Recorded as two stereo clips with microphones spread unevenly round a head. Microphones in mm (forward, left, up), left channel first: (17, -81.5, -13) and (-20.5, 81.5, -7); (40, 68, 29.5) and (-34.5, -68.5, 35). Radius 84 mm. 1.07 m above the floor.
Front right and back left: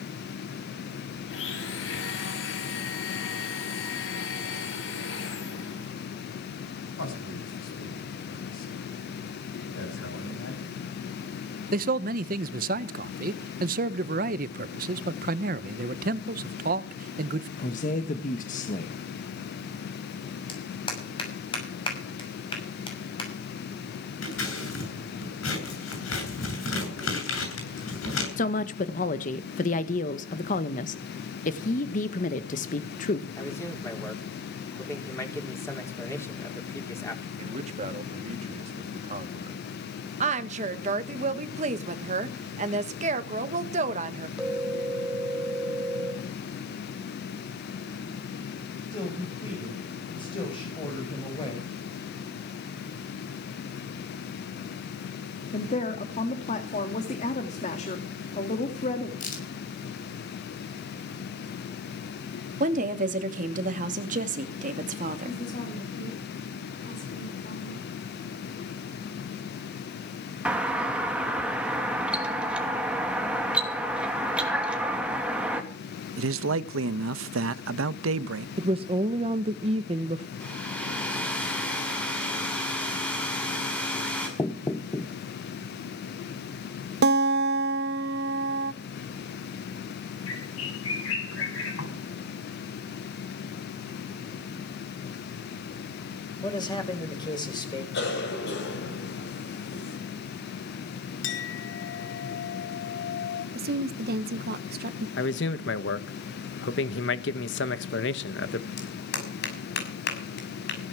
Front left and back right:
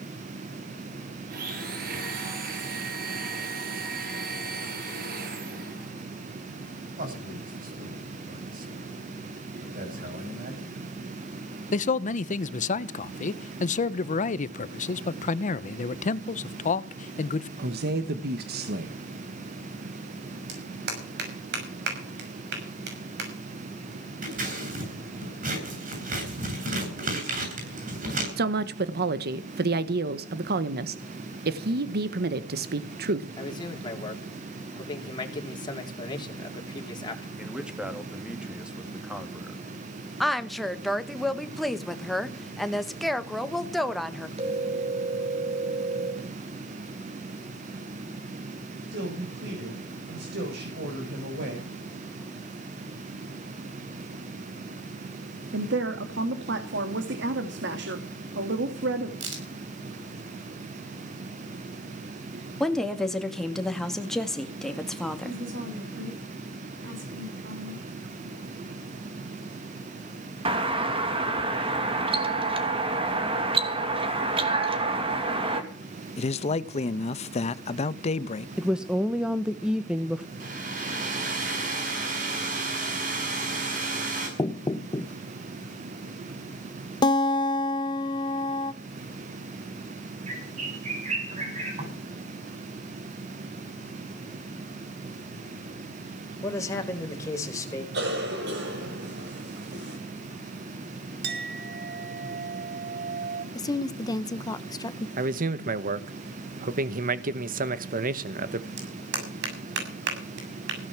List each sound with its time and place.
1.3 s a blender: 85° right, 3.5 m
7.0 s a man speaking: 85° right, 7 m
11.7 s a man speaking: 75° left, 0.9 m
17.6 s a man speaking: 120° right, 1.3 m
20.5 s a clap: 140° right, 6.5 m
24.2 s scissors: 80° right, 9 m
28.4 s a woman speaking: 120° right, 1.0 m
33.4 s a man speaking: straight ahead, 3.5 m
37.4 s a man speaking: 155° left, 2 m
40.2 s a woman speaking: 150° left, 1.3 m
44.4 s a phone ringing: 170° right, 4 m
48.9 s a man speaking: 140° right, 5 m
55.5 s a woman speaking: 130° right, 1.9 m
59.2 s a crack: 120° right, 6.5 m
62.6 s a woman speaking: 150° left, 2 m
65.2 s a woman speaking: 125° right, 7 m
70.5 s a doorbell: 175° right, 2.5 m
76.2 s a man speaking: 110° left, 0.7 m
78.6 s a woman speaking: 155° left, 0.9 m
80.4 s a hair dryer: 160° right, 6 m
84.4 s knocking: 5° right, 1.0 m
87.0 s a guitar: 125° left, 1.4 m
90.3 s a bird: 70° right, 5.5 m
96.4 s a man speaking: 10° right, 4.5 m
97.9 s a cough: 105° right, 7 m
101.2 s a clink: 95° right, 2 m
103.5 s a woman speaking: 120° left, 1.0 m
105.2 s a man speaking: 90° right, 1.1 m
108.8 s a clap: 105° right, 6.5 m